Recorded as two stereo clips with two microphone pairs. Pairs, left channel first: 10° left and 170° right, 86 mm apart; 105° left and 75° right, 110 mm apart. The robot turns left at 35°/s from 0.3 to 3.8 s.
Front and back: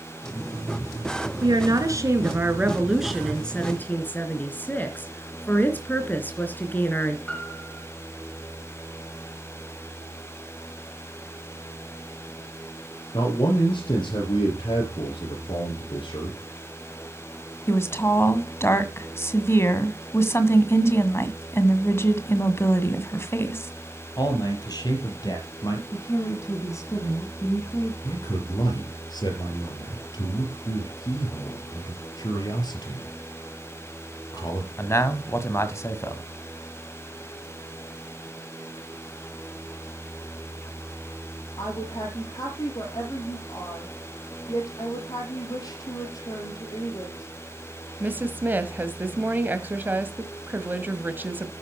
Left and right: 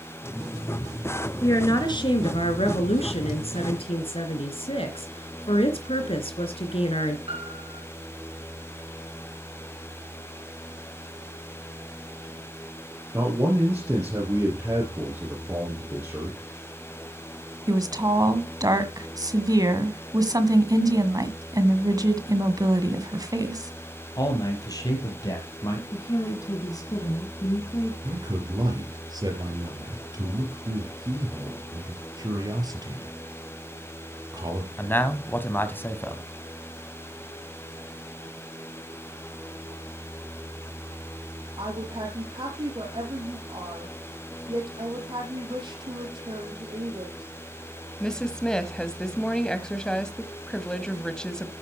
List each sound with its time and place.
1.4 s a woman speaking: 165° left, 3 m; by 7.2 s 80° left, 3 m
7.3 s a piano: 65° right, 3 m
13.1 s a man speaking: 15° right, 4.5 m
17.7 s a woman speaking: 35° right, 1.6 m
24.2 s a man speaking: 50° left, 5.5 m
25.9 s a woman speaking: 60° left, 2 m
28.0 s a man speaking: 25° right, 4.5 m
34.8 s a man speaking: 45° left, 1.6 m
41.6 s a woman speaking: 30° right, 7 m
48.0 s a woman speaking: 175° left, 1.5 m